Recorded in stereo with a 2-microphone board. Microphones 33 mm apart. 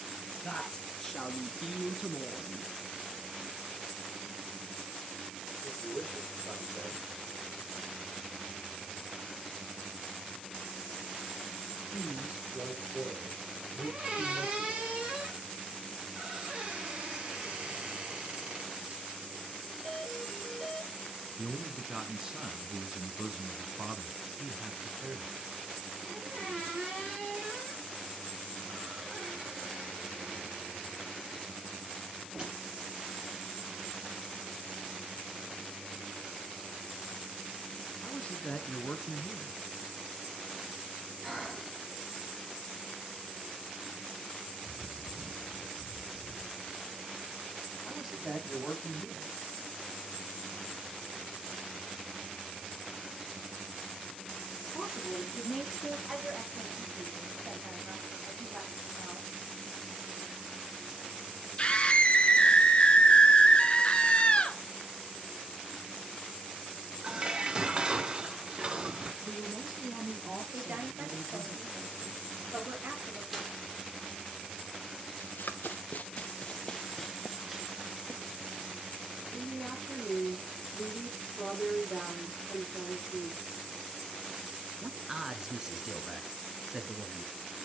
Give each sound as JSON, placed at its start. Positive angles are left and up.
{"t": 0.4, "sound": "a woman speaking", "side_deg": 25, "distance_m": 2.0}
{"t": 5.6, "sound": "a man speaking", "side_deg": -15, "distance_m": 7.5}
{"t": 11.9, "sound": "a man speaking", "side_deg": -30, "distance_m": 4.5}
{"t": 13.8, "sound": "a squeak", "side_deg": -30, "distance_m": 2.5}
{"t": 19.8, "sound": "a doorbell", "side_deg": -5, "distance_m": 2.5}
{"t": 21.4, "sound": "a man speaking", "side_deg": -20, "distance_m": 1.4}
{"t": 26.0, "sound": "a squeak", "side_deg": -50, "distance_m": 4.5}
{"t": 32.3, "sound": "a door slam", "side_deg": -35, "distance_m": 9.5}
{"t": 38.0, "sound": "a man speaking", "side_deg": 35, "distance_m": 1.3}
{"t": 41.2, "sound": "breathing", "side_deg": -10, "distance_m": 6.5}
{"t": 44.6, "sound": "a bird", "side_deg": 15, "distance_m": 0.6}
{"t": 47.8, "sound": "a man speaking", "side_deg": -10, "distance_m": 7.0}
{"t": 54.7, "sound": "a woman speaking", "side_deg": -15, "distance_m": 4.5}
{"t": 56.1, "sound": "a woman speaking", "side_deg": -40, "distance_m": 7.5}
{"t": 61.6, "sound": "a scream", "side_deg": 35, "distance_m": 1.4}
{"t": 67.0, "sound": "dishes clattering", "side_deg": -25, "distance_m": 0.7}
{"t": 69.2, "sound": "a woman speaking", "side_deg": -5, "distance_m": 7.0}
{"t": 70.5, "sound": "a woman speaking", "side_deg": -60, "distance_m": 2.5}
{"t": 73.3, "sound": "a clap", "side_deg": -5, "distance_m": 4.0}
{"t": 75.2, "sound": "running footsteps", "side_deg": 75, "distance_m": 1.4}
{"t": 79.3, "sound": "a woman speaking", "side_deg": -35, "distance_m": 8.0}
{"t": 84.8, "sound": "a man speaking", "side_deg": -15, "distance_m": 1.4}